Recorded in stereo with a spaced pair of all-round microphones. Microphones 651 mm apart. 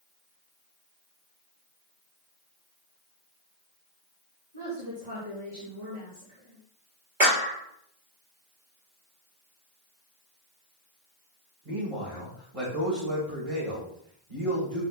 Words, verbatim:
Most of its population were massacred. Meanwhile, let those who have prevailed yield due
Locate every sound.
4.5 s a woman speaking: 80° right, 3.5 m
7.2 s a clap: 75° right (ahead or behind), 4 m
11.7 s a man speaking: 55° right (ahead or behind), 3 m